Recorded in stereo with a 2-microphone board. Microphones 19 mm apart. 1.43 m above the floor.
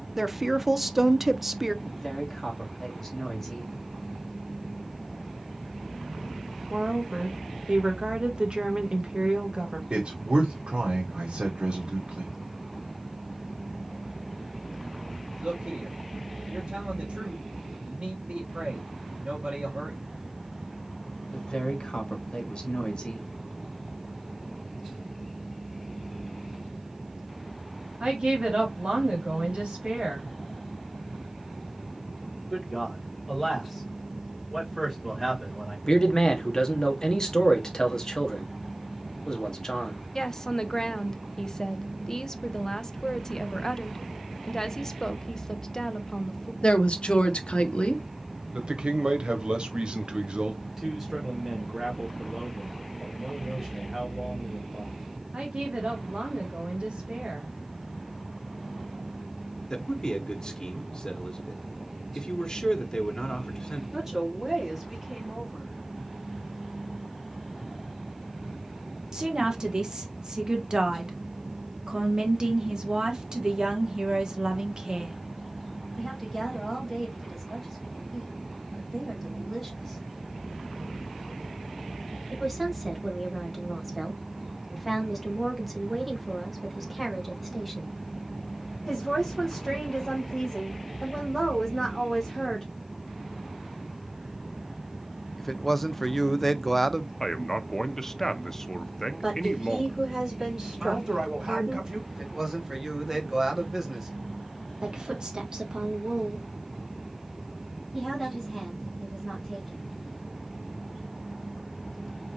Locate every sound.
0.2 s a woman speaking: 15° right (ahead or behind), 0.5 m
1.8 s a woman speaking: 15° left (ahead or behind), 2.5 m
6.7 s a woman speaking: 45° right (ahead or behind), 1.2 m
9.9 s a man speaking: 80° right, 1.4 m
15.4 s a man speaking: 60° right (ahead or behind), 1.5 m
21.3 s a woman speaking: 60° left (ahead or behind), 1.5 m
28.0 s a woman speaking: 60° right (ahead or behind), 2 m
32.5 s a man speaking: centre (ahead or behind), 3 m
35.9 s a man speaking: 40° left (ahead or behind), 1.3 m
40.1 s a woman speaking: 35° left (ahead or behind), 0.6 m
46.6 s a woman speaking: 70° left (ahead or behind), 0.7 m
48.5 s a man speaking: 60° right (ahead or behind), 1.0 m
50.6 s a man speaking: 20° right (ahead or behind), 1.2 m
55.3 s a woman speaking: 55° right (ahead or behind), 1.2 m
59.7 s a man speaking: 30° left (ahead or behind), 0.9 m
63.9 s a woman speaking: 15° right (ahead or behind), 3 m
69.1 s a woman speaking: 30° right (ahead or behind), 1.2 m
76.0 s a woman speaking: 5° left (ahead or behind), 3 m
82.3 s a woman speaking: 5° left (ahead or behind), 1.2 m
88.9 s a woman speaking: 5° left (ahead or behind), 1.6 m
95.4 s a man speaking: 5° left (ahead or behind), 0.5 m
97.2 s a man speaking: 15° left (ahead or behind), 0.6 m
99.2 s a woman speaking: 20° right (ahead or behind), 3 m
100.8 s a woman speaking: 30° right (ahead or behind), 1.9 m
102.1 s a man speaking: 10° right (ahead or behind), 1.6 m
104.8 s a woman speaking: 40° right (ahead or behind), 1.2 m
107.9 s a woman speaking: 5° left (ahead or behind), 1.9 m